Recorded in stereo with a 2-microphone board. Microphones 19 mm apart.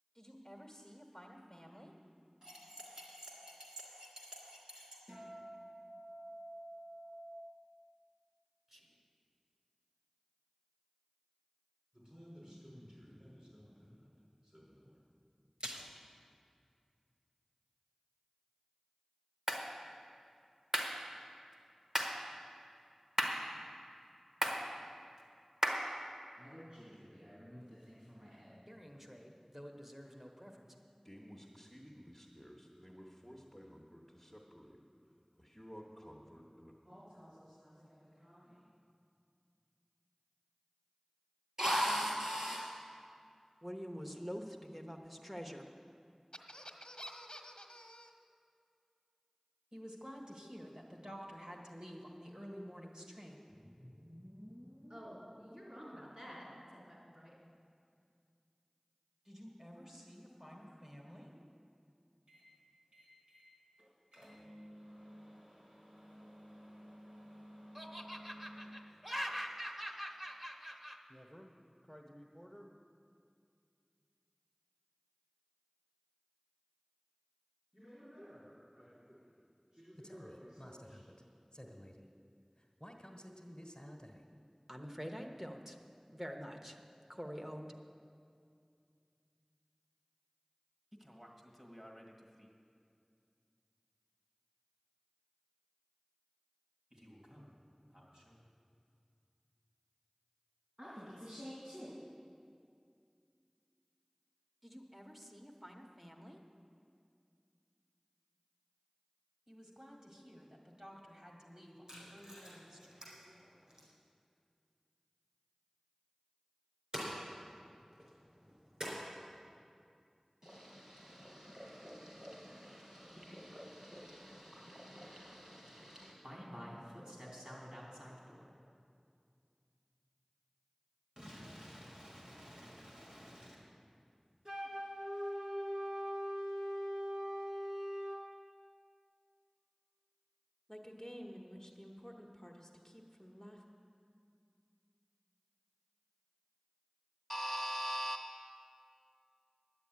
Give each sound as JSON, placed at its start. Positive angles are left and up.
{"t": 0.1, "sound": "a woman speaking", "side_deg": 25, "distance_m": 1.6}
{"t": 2.4, "sound": "cutlery clinking", "side_deg": -50, "distance_m": 2.5}
{"t": 5.1, "sound": "a guitar", "side_deg": -80, "distance_m": 5.5}
{"t": 8.7, "sound": "whispering", "side_deg": -25, "distance_m": 1.7}
{"t": 11.9, "sound": "a man speaking", "side_deg": -60, "distance_m": 5.5}
{"t": 15.6, "sound": "a splash", "side_deg": -60, "distance_m": 1.1}
{"t": 19.5, "sound": "a clap", "side_deg": -35, "distance_m": 1.2}
{"t": 26.4, "sound": "a man speaking", "side_deg": -60, "distance_m": 3.5}
{"t": 28.7, "sound": "a man speaking", "side_deg": -15, "distance_m": 1.1}
{"t": 31.1, "sound": "a man speaking", "side_deg": 0, "distance_m": 1.1}
{"t": 36.8, "sound": "a woman speaking", "side_deg": -70, "distance_m": 4.5}
{"t": 41.6, "sound": "a drill", "side_deg": -40, "distance_m": 4.0}
{"t": 43.6, "sound": "a woman speaking", "side_deg": -10, "distance_m": 0.9}
{"t": 46.3, "sound": "a squeak", "side_deg": 50, "distance_m": 1.4}
{"t": 49.7, "sound": "a woman speaking", "side_deg": -50, "distance_m": 1.6}
{"t": 53.5, "sound": "a whoosh", "side_deg": -85, "distance_m": 6.0}
{"t": 54.9, "sound": "a woman speaking", "side_deg": -55, "distance_m": 4.0}
{"t": 59.2, "sound": "a woman speaking", "side_deg": -25, "distance_m": 2.0}
{"t": 62.3, "sound": "a microwave", "side_deg": -75, "distance_m": 4.0}
{"t": 67.8, "sound": "laughter", "side_deg": -15, "distance_m": 1.2}
{"t": 71.1, "sound": "a man speaking", "side_deg": 0, "distance_m": 1.1}
{"t": 77.7, "sound": "a man speaking", "side_deg": -60, "distance_m": 4.0}
{"t": 80.0, "sound": "a man speaking", "side_deg": 40, "distance_m": 1.4}
{"t": 84.7, "sound": "a woman speaking", "side_deg": -25, "distance_m": 0.8}
{"t": 90.9, "sound": "a man speaking", "side_deg": -10, "distance_m": 1.6}
{"t": 96.9, "sound": "a man speaking", "side_deg": -60, "distance_m": 3.5}
{"t": 100.8, "sound": "a woman speaking", "side_deg": -70, "distance_m": 3.5}
{"t": 104.6, "sound": "a woman speaking", "side_deg": -10, "distance_m": 1.0}
{"t": 109.5, "sound": "a woman speaking", "side_deg": -35, "distance_m": 2.0}
{"t": 111.9, "sound": "tape being pulled", "side_deg": -40, "distance_m": 4.5}
{"t": 116.9, "sound": "hammering", "side_deg": -45, "distance_m": 4.0}
{"t": 120.4, "sound": "boiling", "side_deg": -45, "distance_m": 3.5}
{"t": 126.2, "sound": "a man speaking", "side_deg": -60, "distance_m": 3.5}
{"t": 131.2, "sound": "an explosion", "side_deg": -45, "distance_m": 2.5}
{"t": 134.4, "sound": "a flute", "side_deg": -45, "distance_m": 1.9}
{"t": 140.7, "sound": "a woman speaking", "side_deg": 20, "distance_m": 1.3}
{"t": 147.3, "sound": "a buzzer", "side_deg": 0, "distance_m": 1.1}